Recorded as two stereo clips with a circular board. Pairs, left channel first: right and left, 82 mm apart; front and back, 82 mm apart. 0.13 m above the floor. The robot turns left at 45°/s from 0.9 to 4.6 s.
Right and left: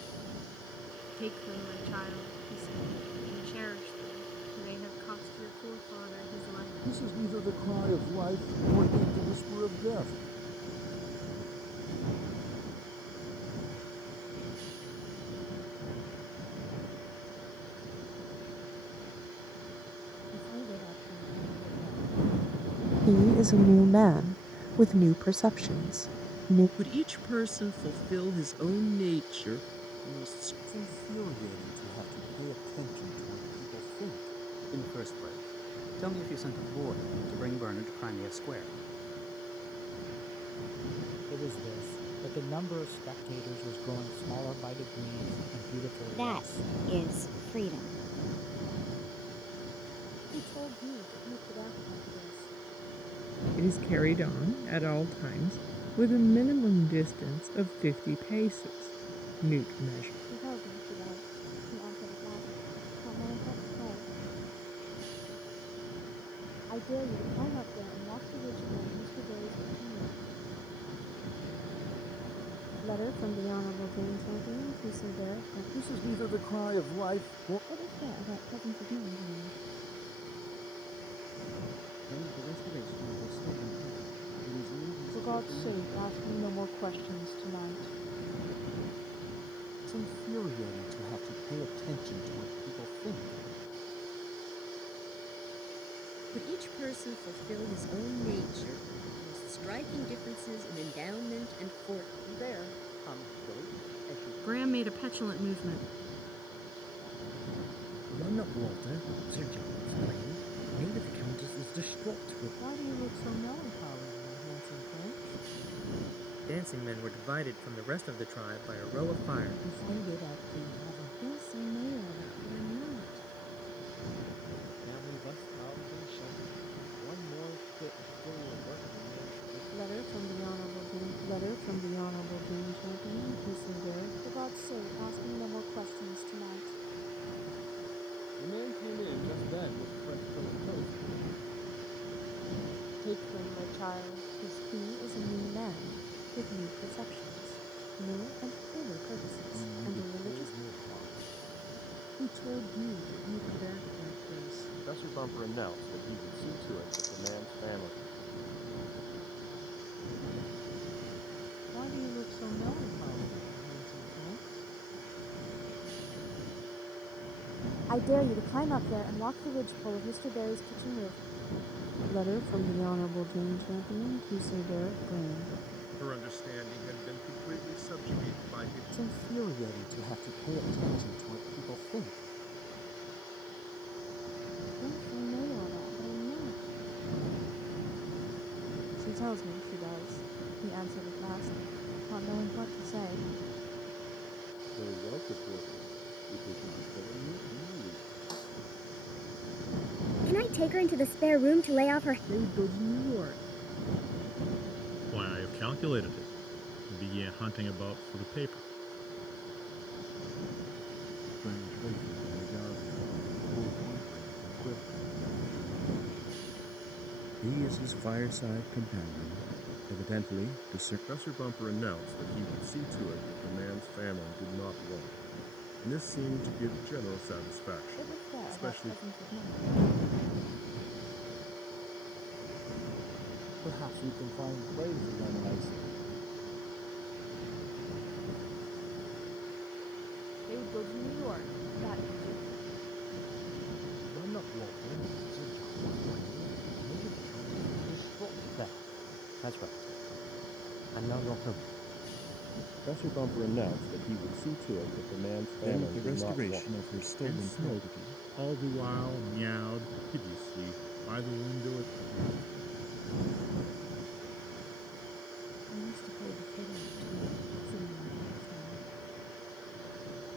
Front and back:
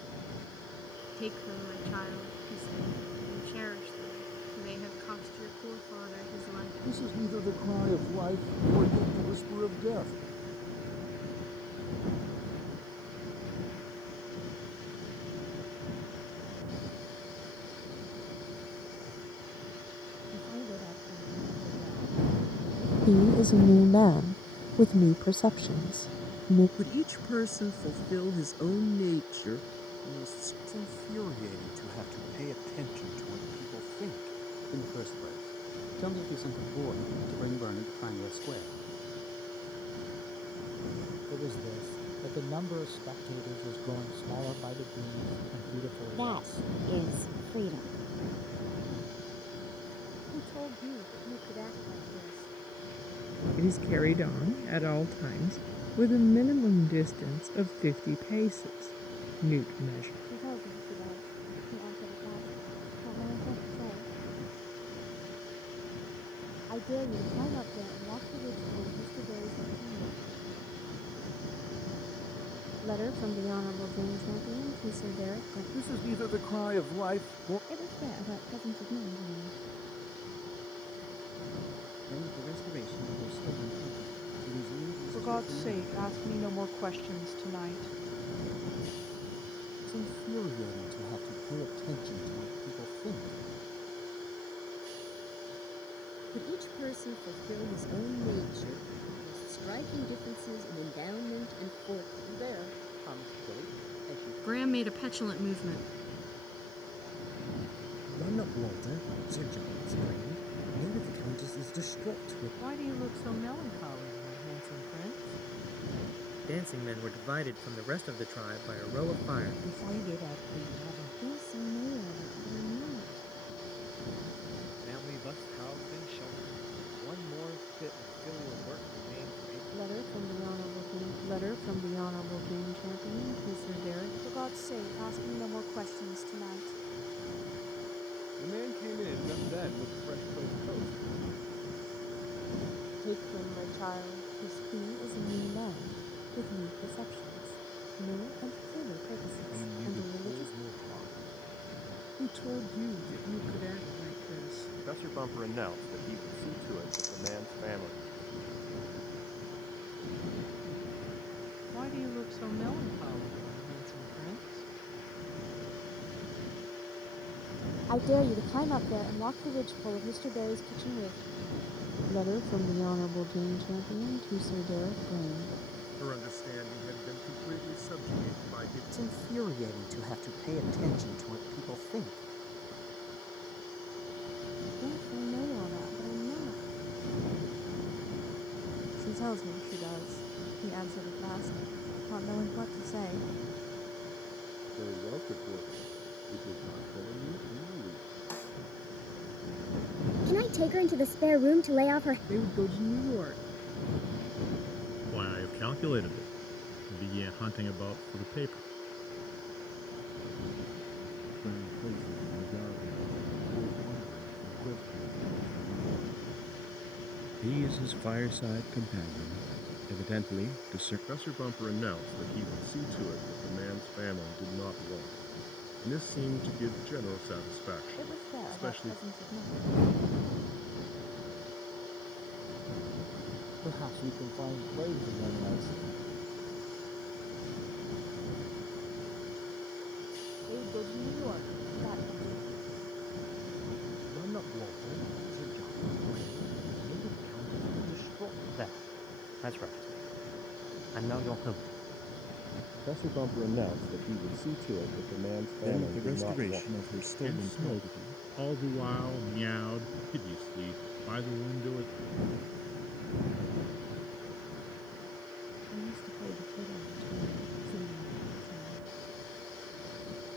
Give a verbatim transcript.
Take them, my child, he said, and cherish them, for they have cost your poor father his life. This is neither the cry of life nor yet the whisper of death. He is a new man with new perceptions. Would each person fulfill his own nature? It's infuriating to have to pay attention to what people think. In the first place, tell me if you sent a boy to bring Bernard to Crimea Square. It was this, that the number of spectators was growing smaller by degrees and beautiful. That is freedom. Who told you that you could act like this? It is carried on at all times with a minimum distance of fifty paces. Newt measure. He held me today. He answered at last. What may I have to say? I dare you to climb up there and watch the ritual of Mister Barry's continuing. Letter from the Honorable Jane Champion to Sir Derek. This is neither the cry of life or... What is that about presence of mind in you? The restoration of their stolen property. For God's sake, ask me no more questions tonight. It's infuriating to have to pay attention to what people think. Could each person fulfill his own nature, with striking differences in endowment and fortune? There, Thomas Billy, as you... Graham made a petulant movement. Run up, Walter, Sir John exclaimed. Maybe the Countess is distraught with... Why do you look so melancholy, my handsome prince? Dancing men were divided from the rest of the tribe by a row of fire. Decided at the level. Yes, I know all that, but I'm not. Family thus housed and sheltered. One more fit and still of work remains. Letter from the Honorable Dean. Letter from the Honorable Dean Champion to Sir Derek. For God's sake, ask me no more questions tonight. The man came in just then with a fresh coat of coat. Take them, my child, whose he is a new man, with new perceptions, new and clearer purposes, mm-hmm. and a religious new heart. Who told you that you could act like this? Professor Bumper announced that he would see to it that the man's family. Why do you look so melancholy, handsome prince? I dare you to climb up there and walk the ridgepole of Mister Barry's kitchen roof. Letter from the Honorable Jane Champion to Sir Derek Graham. Her understanding had been completely subjugated by his... It's infuriating to have to pay attention to what people think. Yes, I know all that, but I'm not. She tells me she does, he answered at last, not knowing what to say. Very well, Professor. It was not telling you in the least. Can I take her into the spare room to lay off her... They would go to New York. Why, I have calculated it, and began hunting about for the paper. He is his fireside companion, evidently to Sir... Professor Bumper announced that he would see to it that the man's family did not want. And this seemed to give general satisfaction, especially... Perhaps we can find ways to organize it. They would go to New York. That would be. Run up, Walter. Sir John was playing. Maybe the Countess is distraught. That. That's right. And now you're home. Professor Bumper announced that he would see to it that the man's family did not want. The restoration of her stolen property. All the while meowed piteously by the window at... I used to play the fiddle, sitting on the outside.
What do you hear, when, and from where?
1.2 s a woman speaking: 75° left; by 6.8 s 80° right
6.8 s a man speaking: 135° left
20.3 s a man speaking: 100° right
23.1 s a woman speaking: 10° left
26.8 s a woman speaking: 10° left
30.7 s a man speaking: 85° right
34.7 s a man speaking: 5° right
41.3 s a man speaking: 155° right
46.1 s a woman speaking: straight behind
50.3 s a woman speaking: 80° right
53.6 s a woman speaking: 40° right
60.2 s a woman speaking: 20° right
66.7 s a woman speaking: 55° right
72.8 s a woman speaking: 125° right
75.7 s a man speaking: 65° right
77.7 s a woman speaking: 85° left
82.1 s a man speaking: 85° right
85.1 s a woman speaking: 90° right
89.9 s a man speaking: 10° right
96.3 s a woman speaking: 5° right
102.1 s a man speaking: 145° right
104.4 s a woman speaking: 90° left
108.1 s a man speaking: 25° left
112.6 s a woman speaking: 95° right
116.5 s a man speaking: 130° left
119.6 s a man speaking: 80° right
121.2 s a woman speaking: 10° left
124.8 s a man speaking: 90° right
129.7 s a woman speaking: 150° right
131.2 s a woman speaking: 100° right
134.2 s a woman speaking: 85° left
138.4 s a man speaking: 115° right
143.0 s a woman speaking: 50° right
144.7 s a woman speaking: 10° left
149.5 s a man speaking: 110° right
152.2 s a woman speaking: 90° left
154.9 s a man speaking: 120° right
156.9 s a camera shutter: 50° right
161.7 s a woman speaking: 85° right
167.9 s a woman speaking: 35° right
172.1 s a woman speaking: 35° right
176.0 s a man speaking: 15° left
178.9 s a man speaking: 90° right
184.8 s a woman speaking: 95° right
189.0 s a woman speaking: 50° left
194.8 s a man speaking: 120° right
198.3 s a snare drum: 65° right
200.3 s a woman speaking: 150° right
202.3 s a woman speaking: 95° left
205.1 s a man speaking: 5° left
211.3 s a man speaking: 20° right
217.4 s a man speaking: 115° left
221.1 s a man speaking: 60° right
228.0 s a woman speaking: 55° right
233.6 s a man speaking: 140° left
240.5 s a woman speaking: 160° right
244.1 s a man speaking: 130° right
248.6 s a man speaking: 85° right
252.9 s a man speaking: 140° right
255.6 s a man speaking: 135° right
257.2 s a man speaking: 65° left
265.7 s a woman speaking: 105° right